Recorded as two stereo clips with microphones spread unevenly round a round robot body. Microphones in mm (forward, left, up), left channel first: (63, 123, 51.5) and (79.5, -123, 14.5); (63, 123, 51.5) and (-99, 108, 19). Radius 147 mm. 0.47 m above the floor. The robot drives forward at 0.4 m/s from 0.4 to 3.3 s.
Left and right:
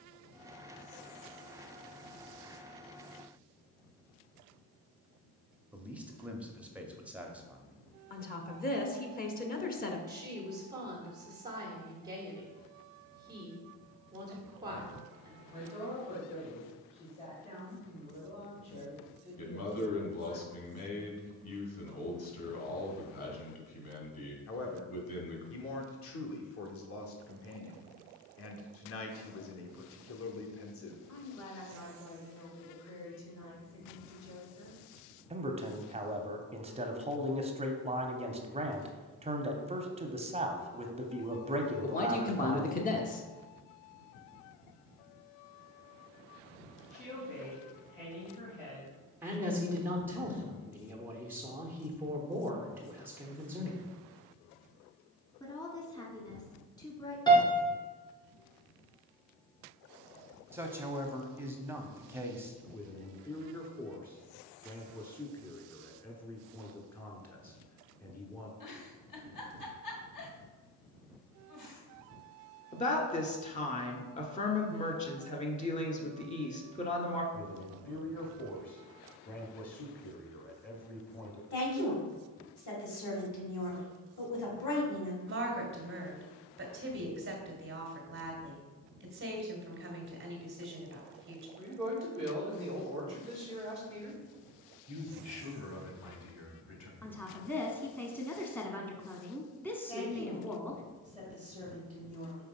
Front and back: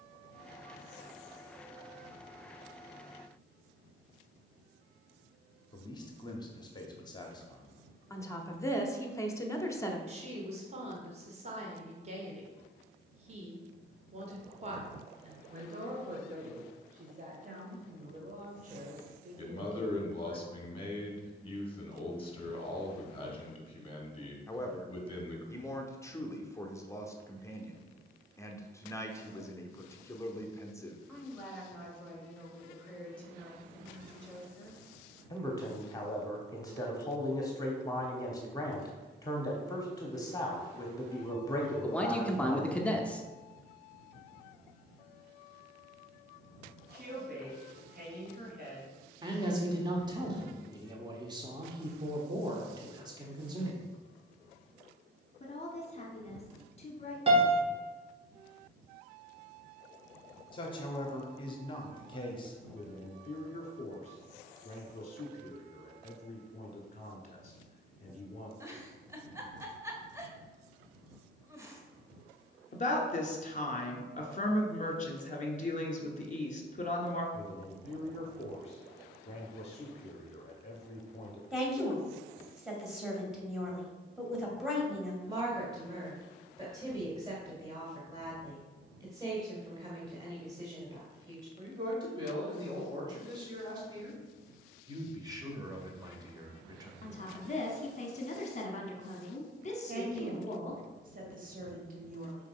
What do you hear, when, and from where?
5.7 s a man speaking: 45° right, 0.7 m
8.1 s a woman speaking: 80° left, 1.0 m
10.1 s a woman speaking: 150° right, 1.1 m
15.5 s a man speaking: 165° left, 1.8 m
19.4 s a man speaking: 65° left, 2 m
24.5 s a man speaking: 85° left, 1.0 m
31.1 s a woman speaking: 95° left, 3 m
35.3 s a man speaking: 70° right, 0.8 m
41.8 s a man speaking: 105° left, 0.7 m
46.9 s a woman speaking: 175° left, 2.5 m
49.2 s a man speaking: 150° right, 0.9 m
55.4 s a woman speaking: 20° left, 1.2 m
57.3 s a piano: 170° left, 1.2 m
60.5 s a man speaking: 40° right, 0.8 m
62.7 s a man speaking: 25° left, 1.3 m
68.6 s a giggle: 115° left, 1.3 m
72.7 s a woman speaking: 35° left, 1.3 m
77.3 s a man speaking: 50° left, 0.9 m
81.5 s a woman speaking: 100° left, 2.5 m
85.3 s a woman speaking: 115° right, 1.6 m
91.6 s a man speaking: 175° left, 1.6 m
94.9 s a man speaking: 125° left, 1.6 m
97.0 s a woman speaking: 5° left, 0.9 m
99.9 s a woman speaking: 170° left, 2 m